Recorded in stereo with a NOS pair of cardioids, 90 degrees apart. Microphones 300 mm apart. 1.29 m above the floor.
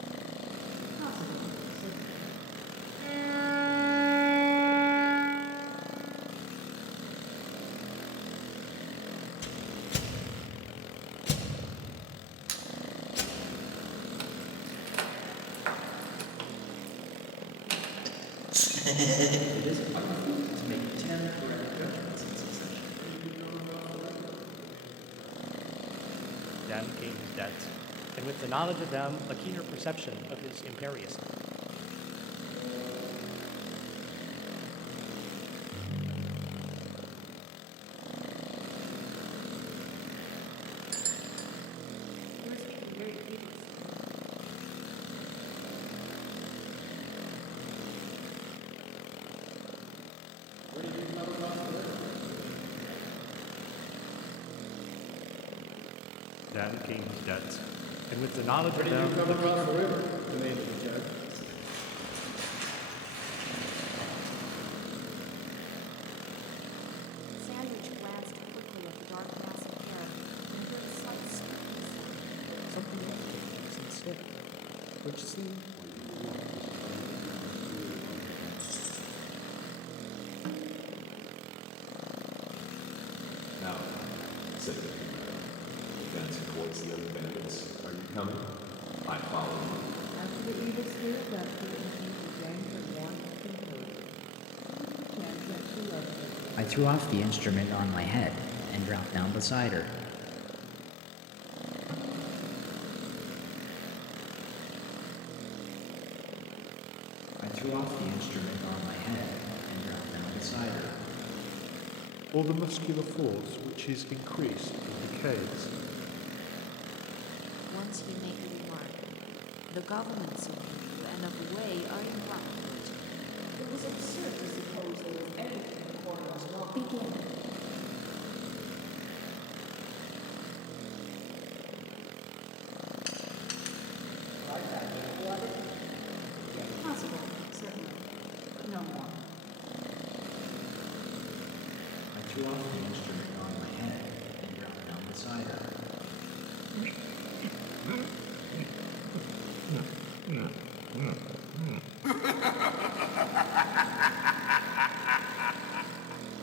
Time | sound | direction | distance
1.0 | a woman speaking | 45° right | 0.9 m
3.0 | a violin | 50° right | 5 m
9.4 | a whoosh | 40° left | 1.3 m
12.5 | a squeak | 65° right | 1.0 m
18.1 | laughter | 45° right | 1.9 m
19.5 | a man speaking | 35° right | 3.5 m
22.9 | a man speaking | 45° right | 5 m
26.7 | a man speaking | 5° right | 0.6 m
32.5 | a piano | 70° left | 1.1 m
35.7 | a ringtone | 40° right | 4 m
40.9 | a bell | 35° right | 0.6 m
42.4 | a woman speaking | 70° right | 1.7 m
50.7 | a man speaking | 25° right | 4.5 m
56.5 | a man speaking | 65° left | 0.7 m
58.7 | a man speaking | 30° right | 2.5 m
61.3 | crumpling | 50° right | 4 m
67.4 | a woman speaking | 65° right | 0.8 m
72.7 | a man speaking | 35° left | 0.8 m
75.8 | a man speaking | 5° right | 3.5 m
78.6 | keys jangling | 25° left | 1.9 m
80.5 | a snare drum | 55° right | 0.5 m
83.6 | a man speaking | 15° left | 1.6 m
90.2 | a woman speaking | 15° left | 1.5 m
96.6 | a man speaking | 30° left | 0.5 m
101.9 | a snare drum | 5° right | 4.5 m
107.4 | a man speaking | 30° left | 1.5 m
112.3 | a man speaking | 70° left | 0.9 m
117.7 | a woman speaking | 50° left | 0.7 m
123.6 | a woman speaking | 30° right | 5 m
126.8 | a woman speaking | straight ahead | 2.5 m
133.1 | crushing | 50° left | 1.8 m
134.4 | a man speaking | 20° right | 5 m
136.8 | a woman speaking | straight ahead | 2.5 m
142.1 | a man speaking | 45° left | 1.5 m
146.7 | a squeak | 65° right | 0.6 m
152.0 | laughter | 60° left | 0.9 m